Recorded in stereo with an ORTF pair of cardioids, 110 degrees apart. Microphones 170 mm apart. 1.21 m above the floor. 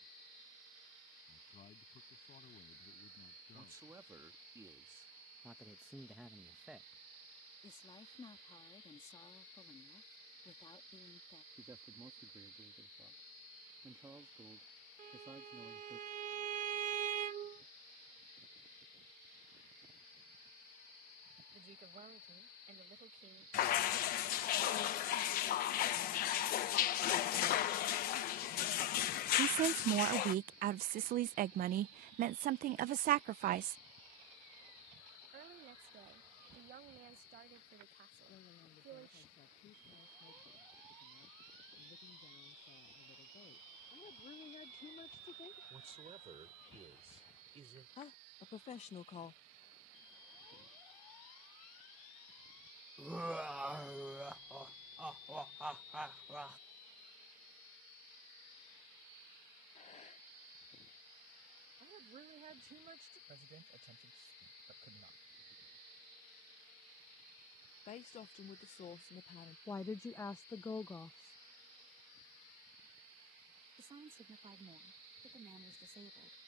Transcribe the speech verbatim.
I tried to put the thought away, but it would not go. Whatsoever is. Not that it seemed to have any effect. Is life not hard and sorrowful enough without being felt? Suggested most agreeably, they thought. And Charles Gould, besides knowing that... The Duke of Wellington and the little king... Two cents more a week out of Cicely's egg money meant something of a sacrifice. Early next day, the young man started for the castle, feeling looking down, saw a little boat. I have really had too much to think. Whatsoever is, is it? Ah, a professional call. I have really had too much to... The president attempted to speak, but could not. Based often with the sauce and the pattern. Why did you ask the Golgoths? The sign signified more, that the man was disabled.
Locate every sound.
1.3 s a man speaking: 45° left; by 3.8 s 60° left
3.5 s a man speaking: 20° right
5.4 s a man speaking: 5° right
7.6 s a woman speaking: 30° left
11.5 s a man speaking: 20° right
15.0 s a violin: 50° right
21.5 s a woman speaking: 50° right
23.5 s dripping: 65° left
29.4 s a woman speaking: 60° right
35.3 s a woman speaking: 65° right
38.3 s a woman speaking: 65° left
43.9 s a woman speaking: 45° left
45.7 s a man speaking: 40° right
48.0 s a woman speaking: 40° left
53.0 s laughter: 5° right
59.8 s breathing: 40° left
61.8 s a woman speaking: 50° right
63.3 s a man speaking: 60° right
67.9 s a woman speaking: 45° left
69.7 s a woman speaking: 20° left
73.8 s a woman speaking: 30° right